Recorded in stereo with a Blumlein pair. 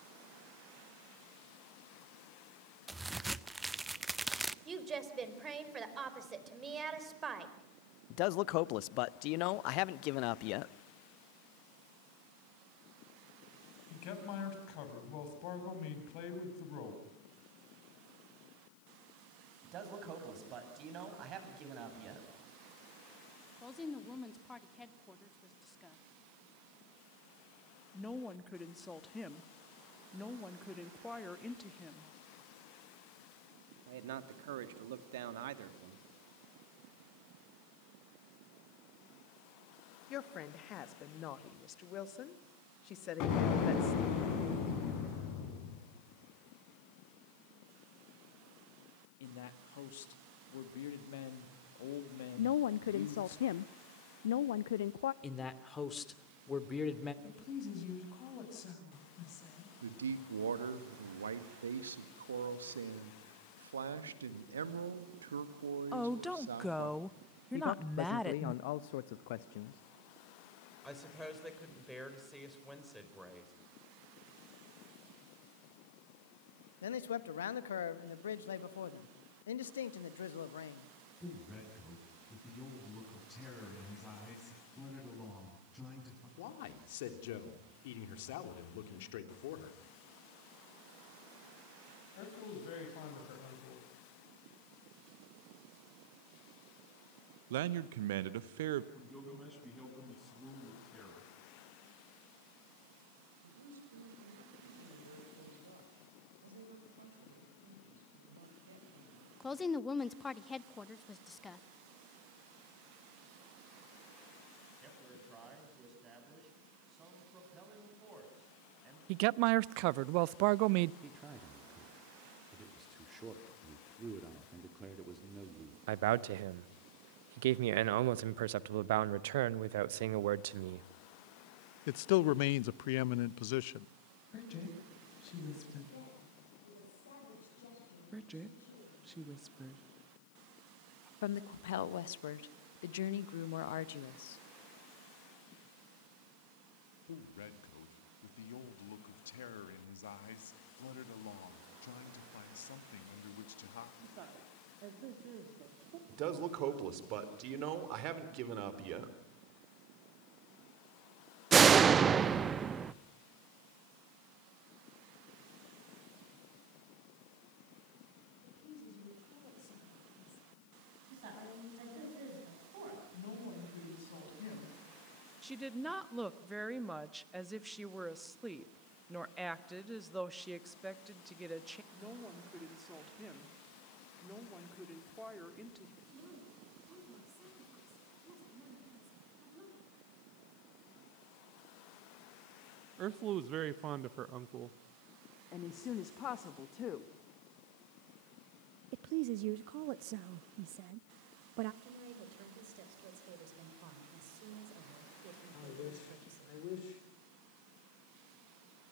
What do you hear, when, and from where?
2.9 s a crack: 10° right, 0.8 m
4.7 s a woman speaking: 20° right, 4 m
8.1 s a man speaking: 40° left, 0.8 m
13.9 s a man speaking: 45° left, 6.5 m
19.6 s a man speaking: 35° right, 8 m
23.6 s a woman speaking: 10° left, 2 m
27.9 s a woman speaking: 5° left, 1.7 m
33.9 s a man speaking: 55° right, 2 m
40.1 s a woman speaking: 35° left, 2 m
43.2 s an explosion: 40° left, 9 m
49.2 s a man speaking: 55° left, 2.5 m
52.4 s a woman speaking: 60° left, 0.5 m
55.2 s a man speaking: 15° left, 2.5 m
57.2 s a woman speaking: 35° left, 8.5 m
59.8 s a man speaking: 70° right, 2.0 m
65.9 s a woman speaking: straight ahead, 0.9 m
67.5 s a man speaking: 50° left, 0.9 m
70.8 s a woman speaking: straight ahead, 5 m
76.8 s a man speaking: 65° left, 1.7 m
81.2 s a man speaking: 5° left, 10 m
86.4 s a man speaking: 50° left, 3.5 m
92.1 s a man speaking: 50° left, 6 m
97.5 s a man speaking: 55° right, 1.0 m
98.9 s a man speaking: straight ahead, 9.5 m
103.4 s a woman speaking: 65° right, 7 m
109.4 s a woman speaking: 10° left, 1.2 m
114.8 s a man speaking: 25° right, 8 m
119.1 s a man speaking: 45° right, 0.6 m
121.0 s a man speaking: 20° right, 2.5 m
125.9 s a man speaking: 55° right, 0.9 m
131.9 s a man speaking: 50° left, 0.7 m
134.3 s a woman speaking: 35° left, 7.5 m
135.9 s a woman speaking: 70° left, 8.5 m
138.1 s a woman speaking: 10° right, 1.5 m
141.2 s a woman speaking: 60° left, 1.3 m
147.1 s a man speaking: 65° left, 2 m
154.0 s a woman speaking: 45° right, 3 m
156.1 s a man speaking: 40° right, 3.5 m
161.5 s a door slam: 20° right, 0.9 m
168.4 s a woman speaking: 45° left, 5.5 m
171.1 s a woman speaking: 55° right, 9 m
173.1 s a woman speaking: 60° left, 9 m
175.4 s a woman speaking: 5° right, 1.5 m
181.9 s a woman speaking: straight ahead, 3.5 m
186.0 s a woman speaking: 15° right, 9.5 m
193.0 s a man speaking: 35° right, 0.9 m
195.5 s a woman speaking: 30° left, 1.2 m
198.9 s a woman speaking: 45° right, 0.6 m
201.8 s a woman speaking: 50° right, 5.5 m
205.5 s a man speaking: 45° left, 4.5 m